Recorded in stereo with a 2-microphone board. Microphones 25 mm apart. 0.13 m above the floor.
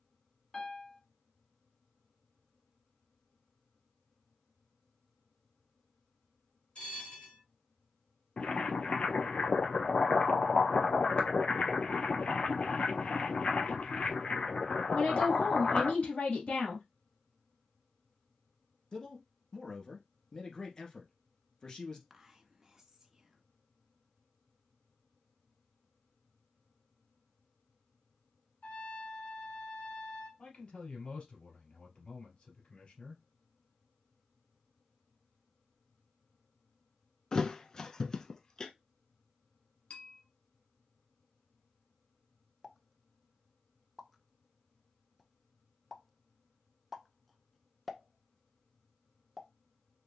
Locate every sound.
0.5 s a piano: 25° left (ahead or behind), 1.0 m
6.8 s a bell: 50° left (ahead or behind), 2.5 m
8.4 s boiling: 55° left (ahead or behind), 0.8 m
14.9 s a woman speaking: 60° left (ahead or behind), 2.5 m
18.9 s a man speaking: 30° left (ahead or behind), 1.5 m
22.1 s whispering: 20° right (ahead or behind), 1.2 m
28.6 s a trumpet: 65° left (ahead or behind), 2.5 m
30.4 s a man speaking: 45° left (ahead or behind), 2.5 m
37.3 s a thud: 25° left (ahead or behind), 0.6 m
39.9 s a bell: 50° left (ahead or behind), 2.5 m
42.6 s a pop: centre (ahead or behind), 0.6 m